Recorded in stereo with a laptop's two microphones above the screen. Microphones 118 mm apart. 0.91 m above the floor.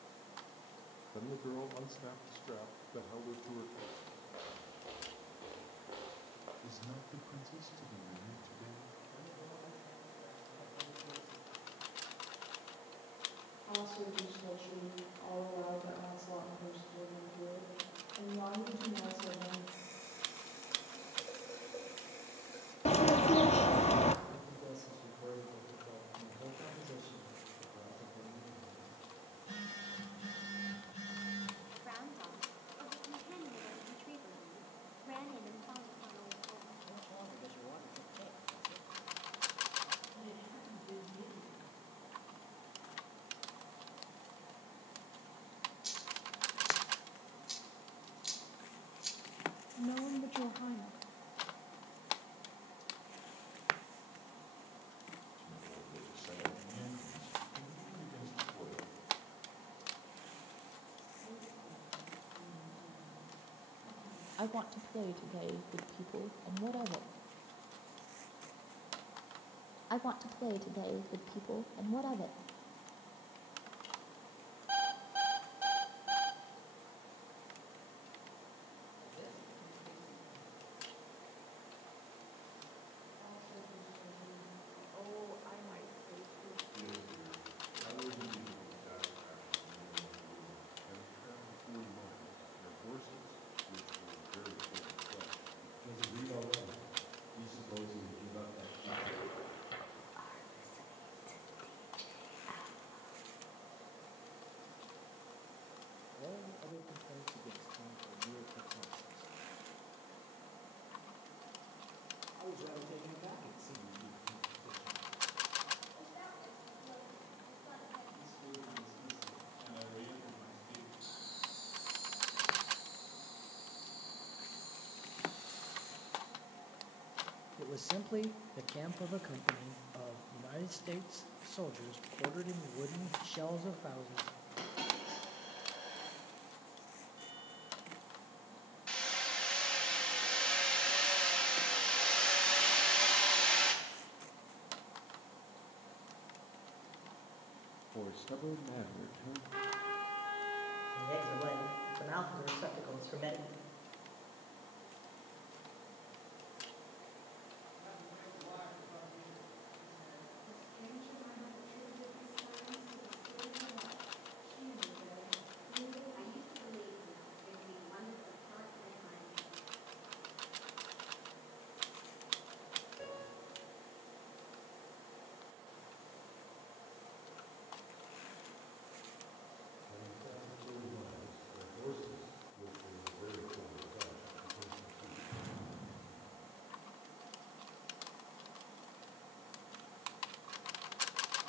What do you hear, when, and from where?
1.1 s a man speaking: 40° left (ahead or behind), 0.9 m
3.8 s footsteps: 25° right (ahead or behind), 5.5 m; by 6.5 s 50° right (ahead or behind), 2 m
6.6 s a man speaking: 30° right (ahead or behind), 1.6 m
9.1 s a man speaking: 70° left (ahead or behind), 4.5 m
13.7 s a woman speaking: 60° left (ahead or behind), 2.5 m
19.7 s a running tap: 25° left (ahead or behind), 2.5 m
22.9 s a bird: 65° left (ahead or behind), 0.5 m
24.2 s a man speaking: 35° right (ahead or behind), 3 m
29.3 s a phone buzzing: 80° left, 4.5 m
31.7 s a woman speaking: 5° right (ahead or behind), 1.9 m
36.9 s a man speaking: 65° left (ahead or behind), 1.0 m
40.1 s a woman speaking: 55° right (ahead or behind), 7.5 m
45.8 s a dropped coin: 5° right (ahead or behind), 0.8 m
49.8 s a woman speaking: 65° left (ahead or behind), 0.5 m
55.4 s a man speaking: centre (ahead or behind), 4.5 m
61.2 s a woman speaking: 10° right (ahead or behind), 4.5 m
64.4 s a woman speaking: 50° right (ahead or behind), 0.7 m
69.9 s a woman speaking: 35° left (ahead or behind), 0.6 m
74.7 s an alarm clock: 15° right (ahead or behind), 0.6 m
79.0 s a man speaking: 70° left (ahead or behind), 4.5 m
83.2 s a woman speaking: 85° right, 6 m
84.9 s a woman speaking: 15° right (ahead or behind), 2.5 m
86.7 s a man speaking: 65° right (ahead or behind), 8 m
90.9 s a man speaking: 20° left (ahead or behind), 1.3 m
95.8 s a man speaking: 25° right (ahead or behind), 1.7 m
98.6 s a toilet flushing: 40° left (ahead or behind), 2 m
100.0 s whispering: 15° left (ahead or behind), 0.6 m
106.2 s a man speaking: 5° right (ahead or behind), 0.7 m
112.4 s a man speaking: 80° right, 2.5 m
116.0 s a woman speaking: 35° left (ahead or behind), 4.5 m
118.2 s a man speaking: 80° right, 6.5 m
121.0 s laughter: 10° left (ahead or behind), 2 m
127.6 s a man speaking: 5° right (ahead or behind), 0.7 m
134.6 s a dropped coin: 40° right (ahead or behind), 9 m
137.2 s a chime: 35° right (ahead or behind), 3 m
138.9 s hammering: 10° left (ahead or behind), 1.2 m
147.9 s a man speaking: 60° left (ahead or behind), 1.1 m
149.5 s a trumpet: 35° right (ahead or behind), 6.5 m
150.9 s a man speaking: 20° right (ahead or behind), 3.5 m
152.5 s a gunshot: 55° left (ahead or behind), 1.0 m
157.8 s a man speaking: 85° right, 6.5 m
160.5 s a woman speaking: 55° right (ahead or behind), 9 m
166.1 s a woman speaking: centre (ahead or behind), 2.5 m
173.0 s a piano: 10° right (ahead or behind), 4 m
179.9 s a man speaking: 75° right (ahead or behind), 4 m
185.3 s an explosion: 30° right (ahead or behind), 8 m